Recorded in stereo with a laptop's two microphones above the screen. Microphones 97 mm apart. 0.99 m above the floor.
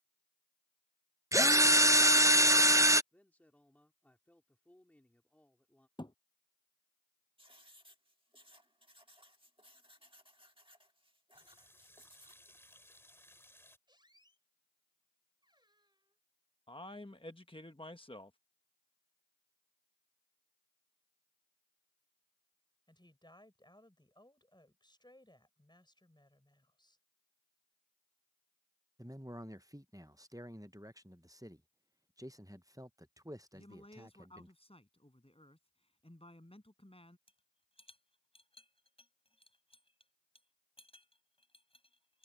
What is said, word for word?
Then said Alma, I felt the full meaning of all that lies. I'm educated myself. And he dived out of the old oak straight at Master Meadowmouse. The men were on their feet now, staring in the direction of the city. Jason had felt the twist as the, the attack had been... out of sight over the earth, and by a mental command...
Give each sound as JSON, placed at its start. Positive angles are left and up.
{"t": 1.3, "sound": "a drill", "side_deg": -35}
{"t": 3.1, "sound": "a man speaking", "side_deg": 15}
{"t": 6.0, "sound": "a thud", "side_deg": 50}
{"t": 7.4, "sound": "writing", "side_deg": -60}
{"t": 11.3, "sound": "a running tap", "side_deg": 25}
{"t": 13.9, "sound": "a squeak", "side_deg": -50}
{"t": 16.7, "sound": "a man speaking", "side_deg": 65}
{"t": 22.9, "sound": "a woman speaking", "side_deg": 50}
{"t": 29.0, "sound": "a man speaking", "side_deg": -35}
{"t": 33.5, "sound": "a man speaking", "side_deg": 75}
{"t": 37.3, "sound": "a rattle", "side_deg": 70}